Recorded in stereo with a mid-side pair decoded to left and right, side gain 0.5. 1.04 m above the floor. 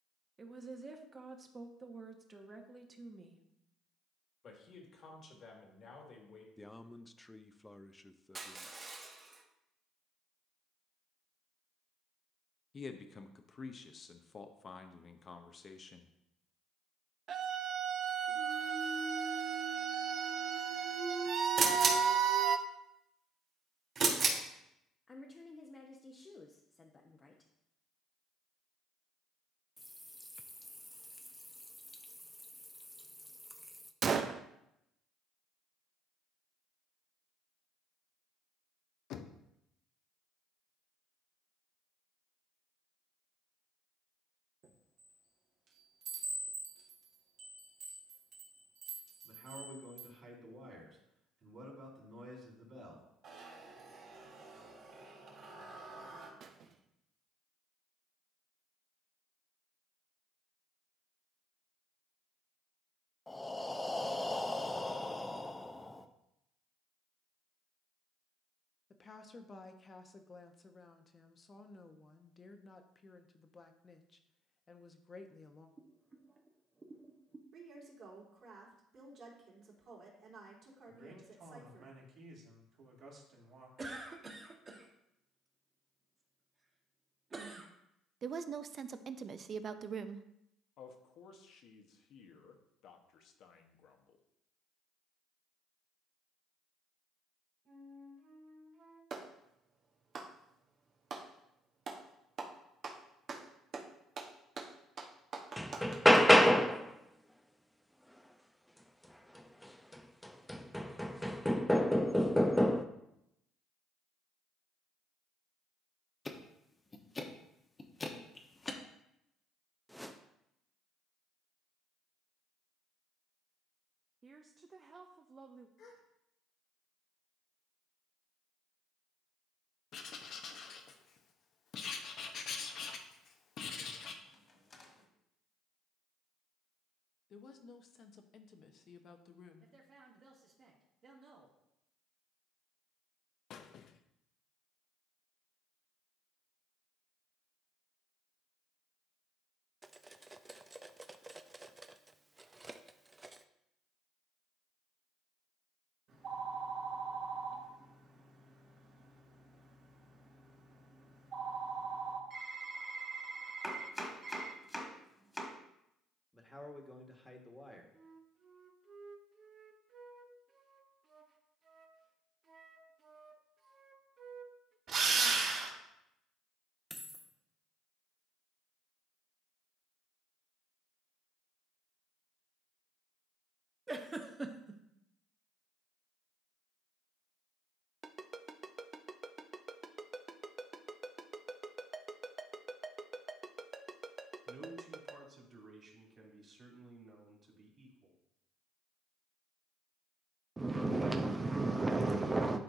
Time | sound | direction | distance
0.4 | a woman speaking | 30° right | 1.3 m
4.4 | a man speaking | 50° left | 1.9 m
6.6 | a man speaking | 15° left | 0.6 m
8.3 | crushing | 30° right | 1.5 m
12.7 | a man speaking | 35° left | 0.7 m
17.3 | a scream | 55° right | 0.8 m
21.6 | a camera shutter | 45° right | 2.5 m
25.1 | a woman speaking | 25° left | 0.9 m
29.8 | a running tap | 5° left | 0.7 m
34.0 | a gunshot | 45° right | 0.6 m
39.1 | knocking | 70° left | 0.6 m
44.6 | a chime | 60° right | 1.9 m
49.2 | a man speaking | 45° right | 3.5 m
53.2 | a zipper | 60° right | 3.5 m
56.4 | a squeak | 55° right | 0.7 m
63.3 | breathing | 15° left | 0.6 m
68.9 | a woman speaking | 30° left | 1.0 m
75.8 | boiling | 25° right | 1.0 m
77.5 | a woman speaking | 55° right | 3.5 m
80.9 | a man speaking | 60° right | 2.5 m
83.8 | a cough | 35° right | 1.9 m
88.2 | a woman speaking | 45° right | 0.6 m
90.8 | a man speaking | 65° left | 1.1 m
97.7 | a flute | 45° right | 3 m
99.1 | a clap | 50° right | 1.1 m
105.6 | hammering | straight ahead | 0.6 m
116.2 | ticking | 25° left | 1.0 m
119.9 | a whoosh | straight ahead | 0.7 m
124.2 | a woman speaking | 30° right | 0.6 m
125.8 | a gasp | 60° left | 2 m
129.9 | writing | 60° left | 0.9 m
134.2 | a crack | 35° left | 1.8 m
137.3 | a woman speaking | 55° left | 0.9 m
139.6 | a man speaking | 55° right | 2.5 m
143.5 | a squeak | 60° left | 0.5 m
149.8 | cutlery clinking | 20° right | 0.5 m
156.1 | a phone ringing | 60° right | 3 m
162.3 | typing on a keyboard | 40° right | 2 m
163.6 | chopping | 5° left | 1.8 m
166.3 | a man speaking | 10° left | 1.5 m
167.9 | a flute | 45° right | 0.9 m
174.9 | a drill | 60° right | 3 m
176.9 | a dropped coin | straight ahead | 1.3 m
183.9 | a giggle | 20° right | 0.8 m
188.0 | a ringtone | 25° right | 0.6 m
194.5 | a man speaking | 40° right | 3 m
200.6 | snoring | 20° right | 0.7 m